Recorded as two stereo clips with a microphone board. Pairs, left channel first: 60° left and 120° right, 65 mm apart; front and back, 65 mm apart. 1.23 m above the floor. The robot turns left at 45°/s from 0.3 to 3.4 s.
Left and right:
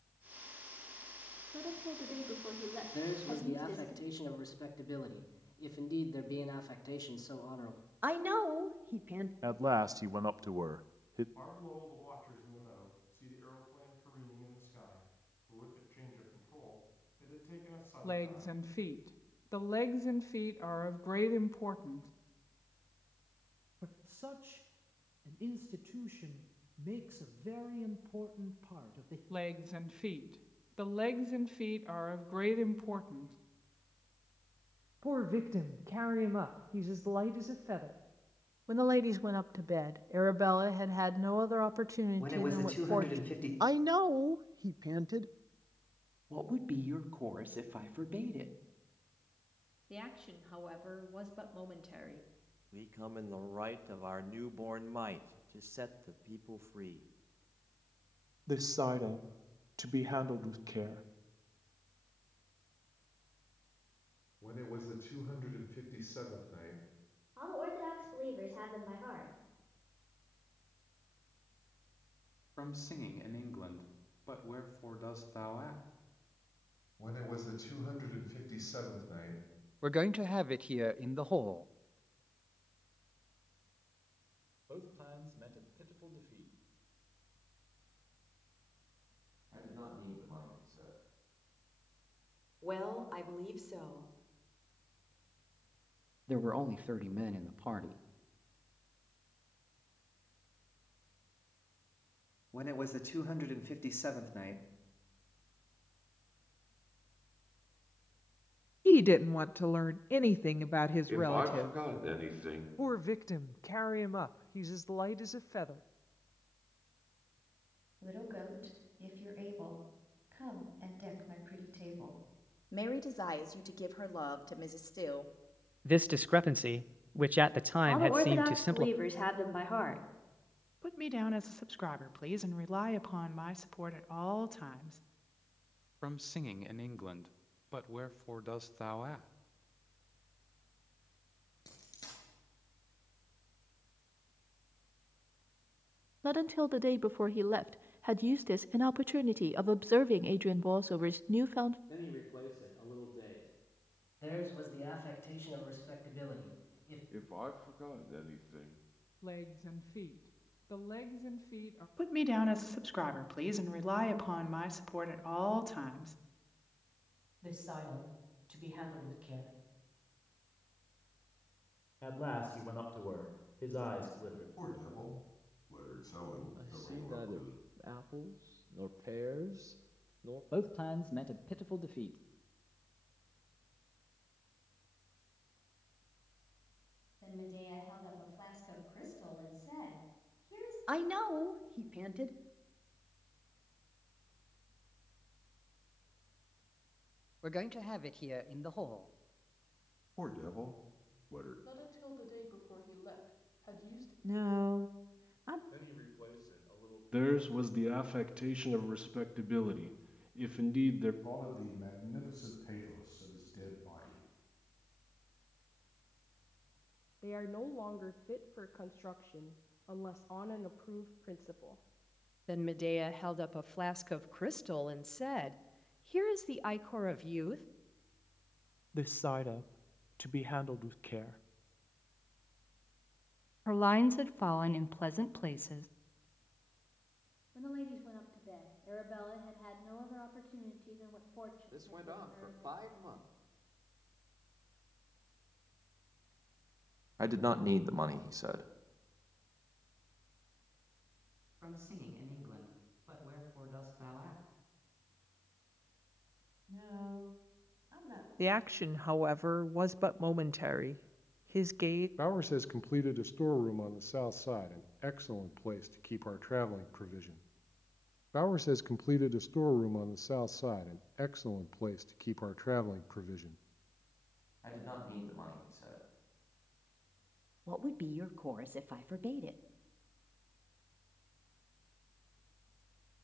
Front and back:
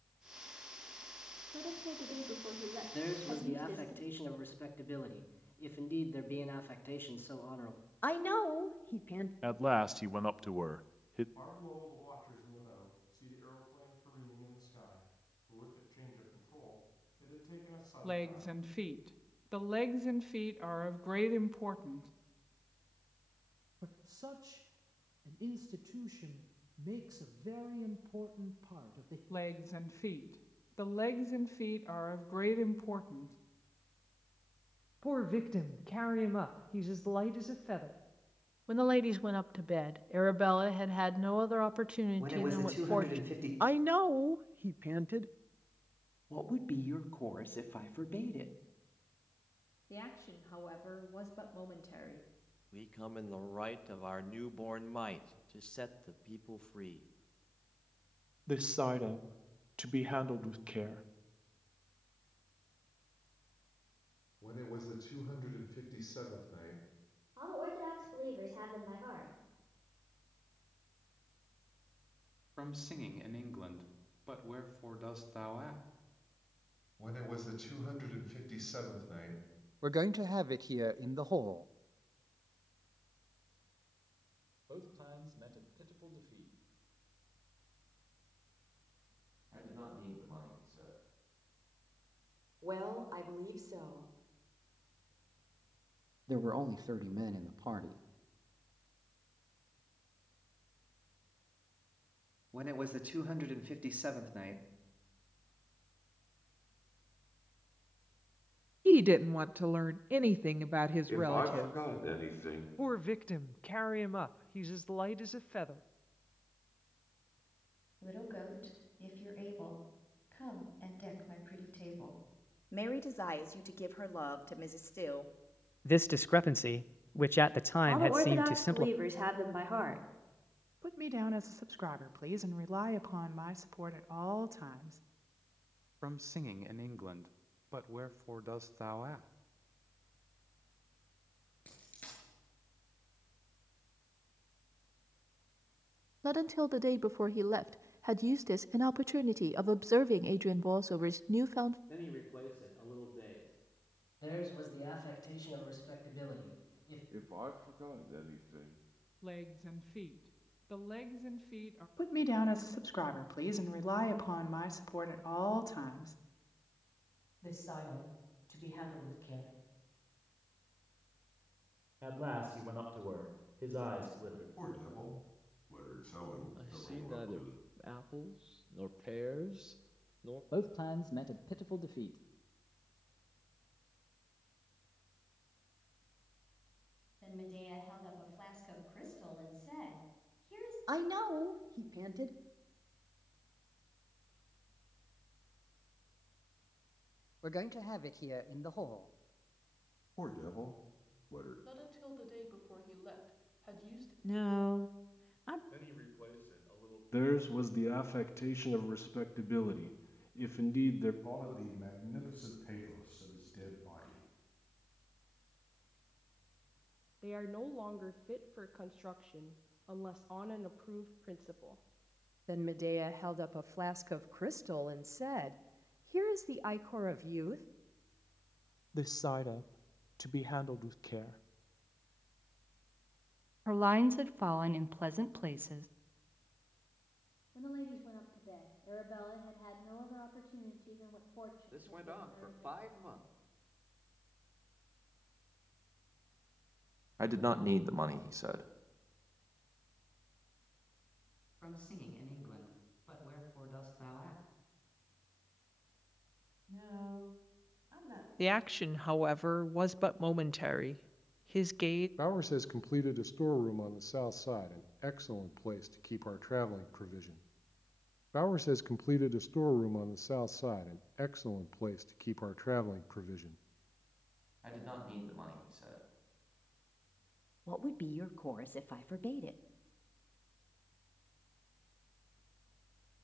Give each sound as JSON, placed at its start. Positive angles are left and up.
{"t": 1.5, "sound": "a woman speaking", "azimuth_deg": -160, "distance_m": 3.5}
{"t": 2.9, "sound": "a man speaking", "azimuth_deg": 75, "distance_m": 2.5}
{"t": 8.0, "sound": "a woman speaking", "azimuth_deg": -60, "distance_m": 1.7}
{"t": 9.4, "sound": "a man speaking", "azimuth_deg": -95, "distance_m": 0.7}
{"t": 11.3, "sound": "a man speaking", "azimuth_deg": 5, "distance_m": 9.0}
{"t": 18.0, "sound": "a woman speaking", "azimuth_deg": 95, "distance_m": 1.4}
{"t": 23.8, "sound": "a man speaking", "azimuth_deg": -170, "distance_m": 1.5}
{"t": 29.3, "sound": "a woman speaking", "azimuth_deg": -40, "distance_m": 1.6}
{"t": 35.0, "sound": "a woman speaking", "azimuth_deg": -85, "distance_m": 1.3}
{"t": 38.7, "sound": "a woman speaking", "azimuth_deg": -110, "distance_m": 0.9}
{"t": 42.2, "sound": "a man speaking", "azimuth_deg": 125, "distance_m": 4.5}
{"t": 43.6, "sound": "a woman speaking", "azimuth_deg": -120, "distance_m": 0.5}
{"t": 46.3, "sound": "a woman speaking", "azimuth_deg": -60, "distance_m": 2.0}
{"t": 49.9, "sound": "a woman speaking", "azimuth_deg": -40, "distance_m": 1.9}
{"t": 52.7, "sound": "a man speaking", "azimuth_deg": -75, "distance_m": 1.6}
{"t": 58.5, "sound": "a woman speaking", "azimuth_deg": -110, "distance_m": 1.6}
{"t": 64.4, "sound": "a man speaking", "azimuth_deg": 10, "distance_m": 4.5}
{"t": 67.4, "sound": "a woman speaking", "azimuth_deg": 175, "distance_m": 4.5}
{"t": 72.6, "sound": "a man speaking", "azimuth_deg": 95, "distance_m": 3.0}
{"t": 77.0, "sound": "a man speaking", "azimuth_deg": 85, "distance_m": 8.0}
{"t": 79.8, "sound": "a man speaking", "azimuth_deg": 165, "distance_m": 0.6}
{"t": 84.7, "sound": "a man speaking", "azimuth_deg": -170, "distance_m": 4.0}
{"t": 89.5, "sound": "a man speaking", "azimuth_deg": -140, "distance_m": 8.5}
{"t": 92.6, "sound": "a woman speaking", "azimuth_deg": 155, "distance_m": 4.5}
{"t": 96.3, "sound": "a man speaking", "azimuth_deg": 175, "distance_m": 1.5}
{"t": 102.5, "sound": "a man speaking", "azimuth_deg": 110, "distance_m": 2.0}
{"t": 108.8, "sound": "a woman speaking", "azimuth_deg": 120, "distance_m": 0.5}
{"t": 111.1, "sound": "a man speaking", "azimuth_deg": -50, "distance_m": 4.0}
{"t": 112.8, "sound": "a woman speaking", "azimuth_deg": 65, "distance_m": 0.6}
{"t": 118.0, "sound": "a woman speaking", "azimuth_deg": -65, "distance_m": 7.0}
{"t": 122.7, "sound": "a woman speaking", "azimuth_deg": 50, "distance_m": 2.0}
{"t": 125.8, "sound": "a man speaking", "azimuth_deg": -55, "distance_m": 0.6}
{"t": 127.9, "sound": "a woman speaking", "azimuth_deg": 125, "distance_m": 2.5}
{"t": 130.8, "sound": "a woman speaking", "azimuth_deg": 145, "distance_m": 1.2}
{"t": 136.0, "sound": "a man speaking", "azimuth_deg": 150, "distance_m": 1.0}
{"t": 141.7, "sound": "a dropped coin", "azimuth_deg": 65, "distance_m": 9.5}
{"t": 146.2, "sound": "a woman speaking", "azimuth_deg": -165, "distance_m": 0.5}
{"t": 151.9, "sound": "a man speaking", "azimuth_deg": 60, "distance_m": 4.0}
{"t": 154.2, "sound": "a man speaking", "azimuth_deg": 10, "distance_m": 9.0}
{"t": 157.1, "sound": "a man speaking", "azimuth_deg": 155, "distance_m": 2.0}
{"t": 159.2, "sound": "a woman speaking", "azimuth_deg": 90, "distance_m": 1.3}
{"t": 162.0, "sound": "a woman speaking", "azimuth_deg": -25, "distance_m": 2.0}
{"t": 167.4, "sound": "a woman speaking", "azimuth_deg": -50, "distance_m": 9.5}
{"t": 172.0, "sound": "a man speaking", "azimuth_deg": 120, "distance_m": 3.5}
{"t": 174.6, "sound": "a man speaking", "azimuth_deg": 70, "distance_m": 8.5}
{"t": 176.6, "sound": "a man speaking", "azimuth_deg": -100, "distance_m": 1.1}
{"t": 180.5, "sound": "a man speaking", "azimuth_deg": -10, "distance_m": 1.0}
{"t": 187.2, "sound": "a woman speaking", "azimuth_deg": 75, "distance_m": 10.0}
{"t": 190.9, "sound": "a woman speaking", "azimuth_deg": 165, "distance_m": 2.0}
{"t": 197.4, "sound": "a man speaking", "azimuth_deg": -20, "distance_m": 1.0}
{"t": 200.2, "sound": "a man speaking", "azimuth_deg": -15, "distance_m": 2.0}
{"t": 201.7, "sound": "a woman speaking", "azimuth_deg": 85, "distance_m": 5.5}
{"t": 204.2, "sound": "a woman speaking", "azimuth_deg": -85, "distance_m": 1.9}
{"t": 205.7, "sound": "a man speaking", "azimuth_deg": 60, "distance_m": 5.5}
{"t": 207.1, "sound": "a man speaking", "azimuth_deg": -50, "distance_m": 1.6}
{"t": 211.2, "sound": "a man speaking", "azimuth_deg": 65, "distance_m": 6.0}
{"t": 217.2, "sound": "a woman speaking", "azimuth_deg": 100, "distance_m": 1.1}
{"t": 222.5, "sound": "a woman speaking", "azimuth_deg": 145, "distance_m": 1.0}
{"t": 228.9, "sound": "a woman speaking", "azimuth_deg": 0, "distance_m": 0.7}
{"t": 233.7, "sound": "a woman speaking", "azimuth_deg": 120, "distance_m": 0.8}
{"t": 237.6, "sound": "a woman speaking", "azimuth_deg": -10, "distance_m": 2.5}
{"t": 241.7, "sound": "a man speaking", "azimuth_deg": -115, "distance_m": 3.5}
{"t": 247.2, "sound": "a man speaking", "azimuth_deg": -145, "distance_m": 1.4}
{"t": 251.6, "sound": "a man speaking", "azimuth_deg": -70, "distance_m": 9.5}
{"t": 256.7, "sound": "a woman speaking", "azimuth_deg": -145, "distance_m": 7.0}
{"t": 258.4, "sound": "a woman speaking", "azimuth_deg": -90, "distance_m": 0.5}
{"t": 262.2, "sound": "a man speaking", "azimuth_deg": 15, "distance_m": 1.0}
{"t": 268.3, "sound": "a man speaking", "azimuth_deg": 35, "distance_m": 0.5}
{"t": 274.6, "sound": "a man speaking", "azimuth_deg": 105, "distance_m": 7.5}
{"t": 277.7, "sound": "a woman speaking", "azimuth_deg": -60, "distance_m": 1.4}